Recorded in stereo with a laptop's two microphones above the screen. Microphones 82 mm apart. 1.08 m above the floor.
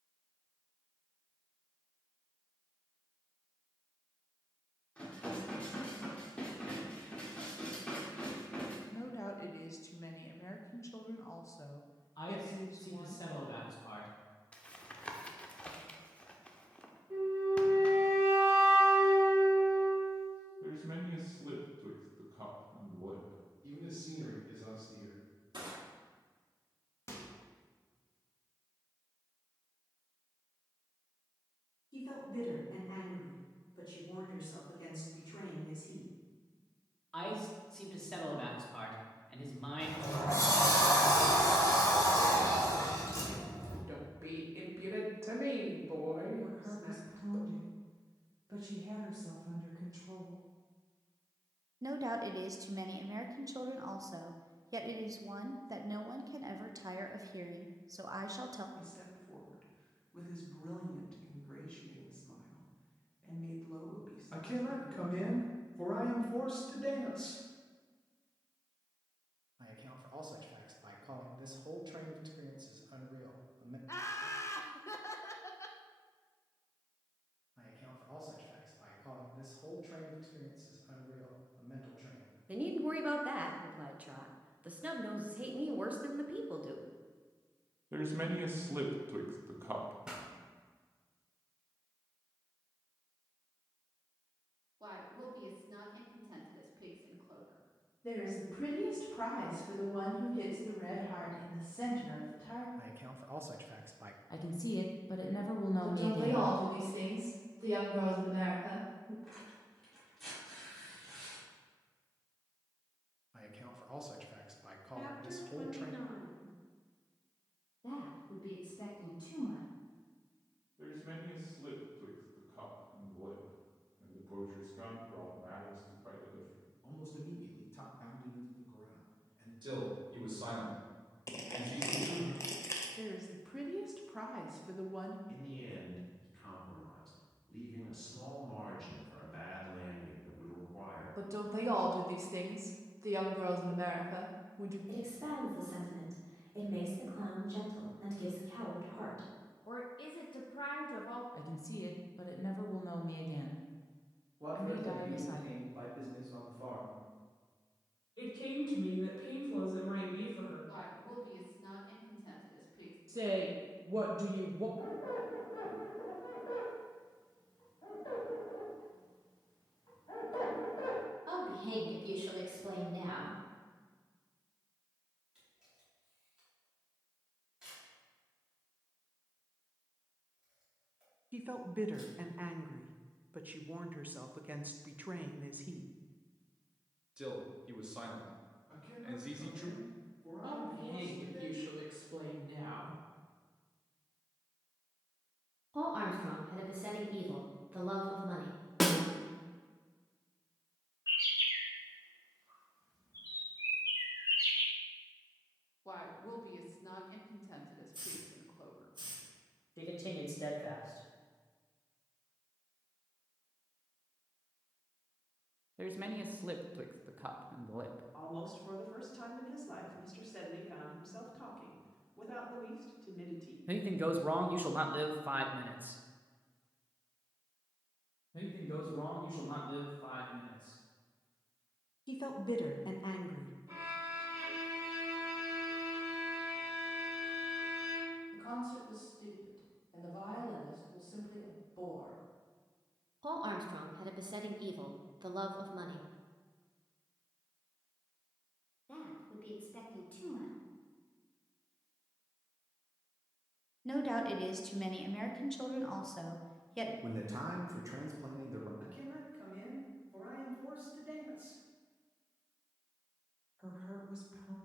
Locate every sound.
5.0 s dishes clattering: 15° left (ahead or behind), 1.8 m
8.9 s a woman speaking: 40° left (ahead or behind), 0.7 m
12.2 s a man speaking: 50° left (ahead or behind), 1.1 m
14.5 s tapping: 15° left (ahead or behind), 0.7 m
17.1 s a flute: 35° right (ahead or behind), 1.4 m
20.6 s a man speaking: 55° right (ahead or behind), 1.0 m
23.6 s a man speaking: 40° right (ahead or behind), 1.7 m
25.5 s crushing: 75° right (ahead or behind), 1.7 m
27.1 s a microwave: 35° left (ahead or behind), 1.1 m
31.9 s a woman speaking: 70° left (ahead or behind), 2 m
37.1 s a man speaking: 10° left (ahead or behind), 1.9 m
39.8 s a sliding door: 45° left (ahead or behind), 1.6 m
43.9 s a woman speaking: 35° right (ahead or behind), 1.2 m
46.4 s a woman speaking: 50° right (ahead or behind), 1.0 m
51.8 s a woman speaking: 50° right (ahead or behind), 0.5 m
58.8 s a woman speaking: 15° left (ahead or behind), 2 m
64.3 s a man speaking: 10° left (ahead or behind), 1.4 m
69.6 s a man speaking: 70° right (ahead or behind), 1.0 m
73.9 s laughter: 40° left (ahead or behind), 0.7 m
77.6 s a man speaking: centre (ahead or behind), 0.8 m
82.5 s a woman speaking: 20° right (ahead or behind), 0.7 m
87.9 s a man speaking: 30° right (ahead or behind), 1.1 m
90.0 s a pop: 10° right (ahead or behind), 1.6 m
94.8 s a woman speaking: 60° right (ahead or behind), 1.7 m
98.0 s a woman speaking: 30° left (ahead or behind), 1.3 m
102.8 s a man speaking: 30° right (ahead or behind), 0.6 m
104.3 s a woman speaking: 55° left (ahead or behind), 0.6 m
105.8 s a woman speaking: 50° right (ahead or behind), 3 m
109.2 s tearing paper: 5° left (ahead or behind), 2 m
113.3 s a man speaking: 5° right (ahead or behind), 0.7 m
114.9 s a woman speaking: 10° left (ahead or behind), 1.8 m
117.8 s a woman speaking: 65° left (ahead or behind), 1.2 m
120.8 s a man speaking: 40° right (ahead or behind), 2.5 m
126.8 s a man speaking: 35° left (ahead or behind), 2.5 m
129.6 s a man speaking: 80° right, 2.0 m
131.3 s crushing: 40° left (ahead or behind), 0.7 m
133.0 s a woman speaking: 5° right (ahead or behind), 0.8 m
135.3 s a man speaking: 5° left (ahead or behind), 2.5 m
141.2 s a woman speaking: 40° right (ahead or behind), 0.8 m
144.9 s a woman speaking: 45° right (ahead or behind), 2 m
149.7 s a woman speaking: 85° left, 0.6 m
151.3 s a woman speaking: 45° left (ahead or behind), 0.7 m
154.4 s a man speaking: 60° right (ahead or behind), 2 m
158.2 s a woman speaking: 85° left, 2.5 m
160.7 s a woman speaking: 75° left (ahead or behind), 2.5 m
163.1 s a woman speaking: 45° right (ahead or behind), 0.5 m
164.8 s a squeak: 70° left (ahead or behind), 1.9 m
171.3 s a woman speaking: 60° right (ahead or behind), 2 m
175.3 s a camera shutter: 10° right (ahead or behind), 2.5 m
181.3 s a woman speaking: 20° right (ahead or behind), 0.7 m
187.2 s a man speaking: 10° right (ahead or behind), 1.5 m
188.7 s a man speaking: centre (ahead or behind), 2.5 m
190.4 s a woman speaking: 80° right, 1.6 m
195.7 s a woman speaking: 20° right (ahead or behind), 0.8 m
198.8 s a snare drum: centre (ahead or behind), 0.6 m
201.1 s a bird: 50° right (ahead or behind), 1.4 m
205.8 s a woman speaking: 40° left (ahead or behind), 0.8 m
207.9 s a hiss: 75° right (ahead or behind), 1.3 m
209.8 s a man speaking: 45° left (ahead or behind), 2.0 m
215.8 s a man speaking: 20° right (ahead or behind), 0.6 m
218.1 s a woman speaking: 10° left (ahead or behind), 2.5 m
223.7 s a man speaking: 25° right (ahead or behind), 0.8 m
228.3 s a man speaking: 70° left (ahead or behind), 1.1 m
232.1 s a woman speaking: 75° left (ahead or behind), 0.7 m
233.7 s a violin: 45° right (ahead or behind), 2.0 m
238.3 s a woman speaking: 75° left (ahead or behind), 2.5 m
243.2 s a woman speaking: 65° right (ahead or behind), 0.8 m
248.9 s a woman speaking: 20° left (ahead or behind), 1.8 m
253.8 s a woman speaking: 5° left (ahead or behind), 0.8 m
257.0 s a man speaking: 45° right (ahead or behind), 0.7 m
258.8 s a man speaking: 25° right (ahead or behind), 1.7 m
263.6 s a woman speaking: 10° right (ahead or behind), 2 m